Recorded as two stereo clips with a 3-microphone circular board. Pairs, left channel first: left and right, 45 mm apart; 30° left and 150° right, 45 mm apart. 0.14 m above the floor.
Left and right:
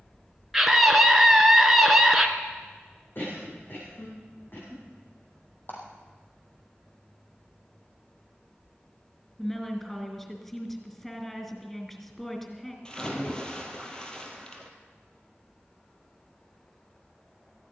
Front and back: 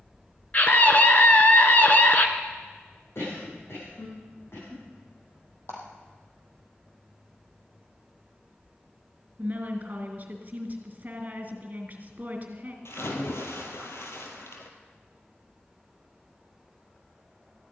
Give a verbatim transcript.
The melancholy which had seemed to the sad eyes of the anxious boy to hang.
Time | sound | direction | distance
0.5 | a scream | 5° right | 1.6 m
3.1 | a cough | 50° left | 7.5 m
5.7 | a clap | 50° left | 4 m
9.4 | a woman speaking | 170° left | 2.5 m
12.8 | a splash | 20° left | 2 m